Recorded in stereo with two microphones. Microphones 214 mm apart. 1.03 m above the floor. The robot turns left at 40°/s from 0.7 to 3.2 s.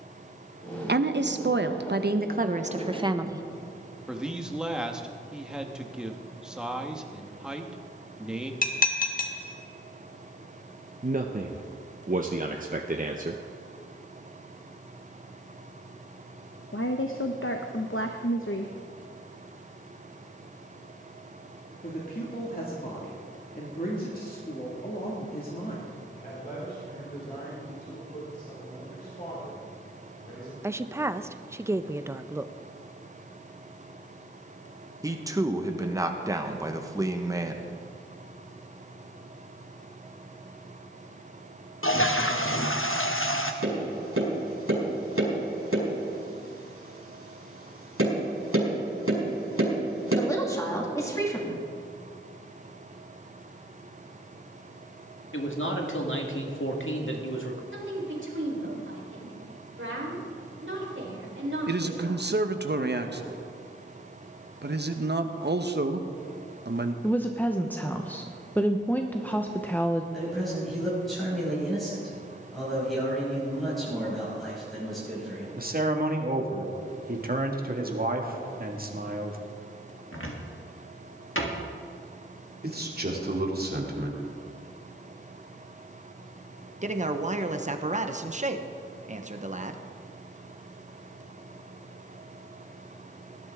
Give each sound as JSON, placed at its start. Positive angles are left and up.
{"t": 0.9, "sound": "a woman speaking", "azimuth_deg": -70, "distance_m": 0.8}
{"t": 4.1, "sound": "a man speaking", "side_deg": -5, "distance_m": 1.2}
{"t": 8.6, "sound": "dishes clattering", "side_deg": 40, "distance_m": 1.2}
{"t": 11.0, "sound": "a man speaking", "side_deg": -40, "distance_m": 0.8}
{"t": 16.7, "sound": "a woman speaking", "side_deg": 70, "distance_m": 0.8}
{"t": 21.8, "sound": "a man speaking", "side_deg": 45, "distance_m": 2.0}
{"t": 26.1, "sound": "a man speaking", "side_deg": 45, "distance_m": 4.0}
{"t": 30.6, "sound": "a woman speaking", "side_deg": -10, "distance_m": 0.5}
{"t": 35.0, "sound": "a man speaking", "side_deg": -15, "distance_m": 1.1}
{"t": 41.8, "sound": "a toilet flushing", "side_deg": 75, "distance_m": 1.0}
{"t": 43.6, "sound": "tapping", "side_deg": -85, "distance_m": 5.5}
{"t": 50.2, "sound": "a woman speaking", "side_deg": 15, "distance_m": 2.0}
{"t": 55.3, "sound": "a man speaking", "side_deg": 65, "distance_m": 1.9}
{"t": 57.7, "sound": "a woman speaking", "side_deg": -65, "distance_m": 4.0}
{"t": 61.7, "sound": "a man speaking", "side_deg": -55, "distance_m": 1.0}
{"t": 67.0, "sound": "a woman speaking", "side_deg": 10, "distance_m": 0.7}
{"t": 70.1, "sound": "a man speaking", "side_deg": 0, "distance_m": 5.5}
{"t": 75.6, "sound": "a man speaking", "side_deg": -45, "distance_m": 1.7}
{"t": 80.1, "sound": "a cupboard door", "side_deg": 75, "distance_m": 1.7}
{"t": 82.6, "sound": "a man speaking", "side_deg": -50, "distance_m": 2.5}
{"t": 86.8, "sound": "a man speaking", "side_deg": -35, "distance_m": 0.9}